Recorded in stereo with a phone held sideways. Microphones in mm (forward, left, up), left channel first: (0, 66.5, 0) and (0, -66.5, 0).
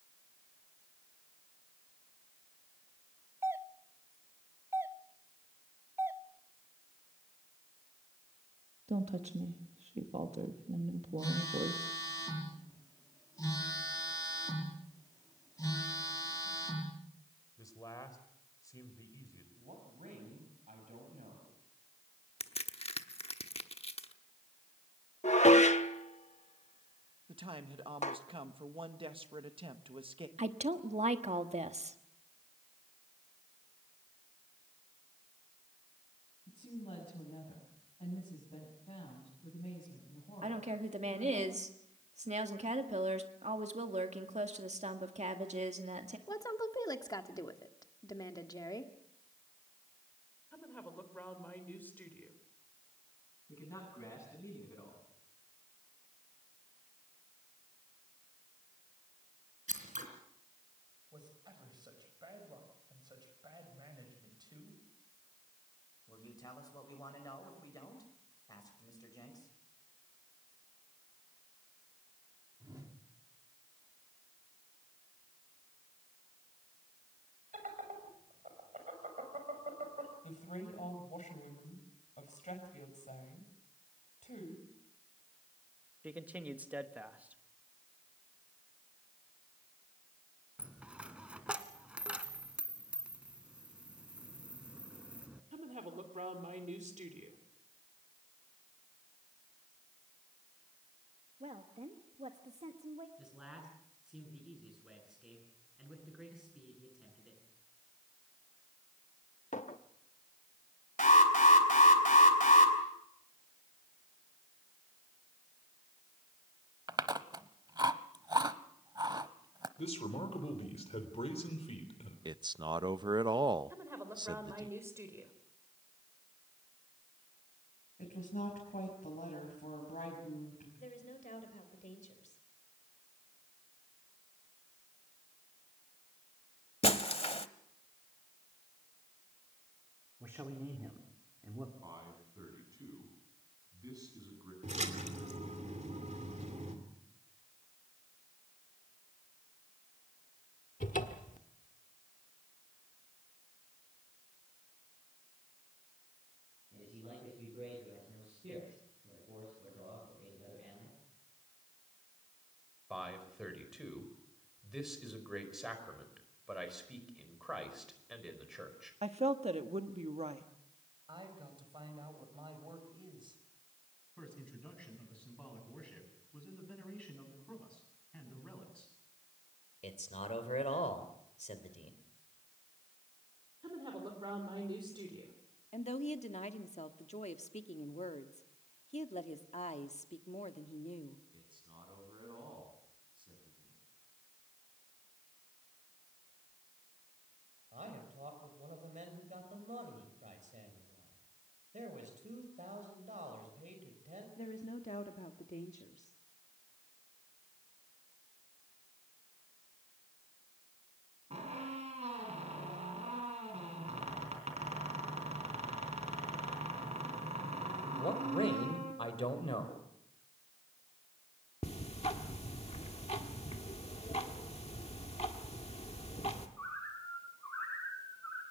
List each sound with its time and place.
3.4 s a doorbell: 20° right (ahead or behind), 0.7 m
8.9 s a woman speaking: 60° right (ahead or behind), 1.2 m
11.2 s a phone buzzing: 25° left (ahead or behind), 7.5 m
17.6 s a man speaking: 25° left (ahead or behind), 3 m
19.6 s a man speaking: 80° right, 6.5 m
22.4 s a crack: 50° left (ahead or behind), 1.0 m
25.2 s dishes clattering: 60° left (ahead or behind), 0.8 m
27.3 s a man speaking: 45° right (ahead or behind), 1.3 m
30.4 s a woman speaking: 60° right (ahead or behind), 1.2 m
36.5 s a woman speaking: 50° left (ahead or behind), 7.5 m
40.4 s a woman speaking: 60° right (ahead or behind), 2 m
46.3 s a woman speaking: 30° left (ahead or behind), 1.6 m
50.5 s a woman speaking: 15° left (ahead or behind), 3.5 m
53.5 s a man speaking: 25° left (ahead or behind), 9 m
59.7 s scissors: 75° right (ahead or behind), 3 m
61.1 s a man speaking: 35° right (ahead or behind), 5.5 m
66.1 s a man speaking: 30° left (ahead or behind), 5.5 m
72.6 s a whoosh: 30° right (ahead or behind), 2.5 m
77.5 s laughter: 80° right, 6 m
80.2 s a woman speaking: 70° left (ahead or behind), 6 m
86.0 s a man speaking: 10° right (ahead or behind), 1.5 m
90.6 s a dropped coin: 10° right (ahead or behind), 1.2 m
95.5 s a woman speaking: 70° right (ahead or behind), 3.5 m
101.4 s a woman speaking: 60° right (ahead or behind), 1.4 m
103.2 s a man speaking: 5° right (ahead or behind), 9.5 m
109.5 s a clink: 70° left (ahead or behind), 1.0 m
111.0 s an alarm: 85° left, 3 m
116.9 s chewing: 30° right (ahead or behind), 0.8 m
119.8 s a man speaking: 55° left (ahead or behind), 3.5 m
122.2 s a man speaking: 35° right (ahead or behind), 0.5 m
123.7 s a woman speaking: 20° right (ahead or behind), 3.5 m
128.0 s a woman speaking: 80° left, 5 m
130.8 s a woman speaking: 75° left (ahead or behind), 4 m
136.8 s breaking glass: 50° left (ahead or behind), 0.9 m
140.2 s a man speaking: 20° right (ahead or behind), 2 m
141.8 s a man speaking: 30° right (ahead or behind), 8 m
144.6 s a splash: 65° right (ahead or behind), 3 m
150.8 s a cupboard door: 85° left, 1.3 m
156.7 s a man speaking: 55° right (ahead or behind), 10 m
162.9 s a man speaking: 5° right (ahead or behind), 5 m
169.0 s a woman speaking: 55° right (ahead or behind), 1.4 m
171.1 s a man speaking: 35° right (ahead or behind), 5 m
174.2 s a man speaking: 10° left (ahead or behind), 8.5 m
179.8 s a man speaking: 65° left (ahead or behind), 3 m
183.6 s a woman speaking: 40° right (ahead or behind), 3.5 m
185.7 s a woman speaking: 60° left (ahead or behind), 1.3 m
191.3 s a man speaking: 40° right (ahead or behind), 8.5 m
197.7 s a man speaking: 70° right (ahead or behind), 5 m
204.4 s a woman speaking: 65° left (ahead or behind), 1.2 m
211.3 s a squeak: 55° right (ahead or behind), 3.5 m
217.9 s a man speaking: 45° left (ahead or behind), 3 m
221.6 s ticking: 55° left (ahead or behind), 1.8 m
226.6 s a bird: 15° left (ahead or behind), 8 m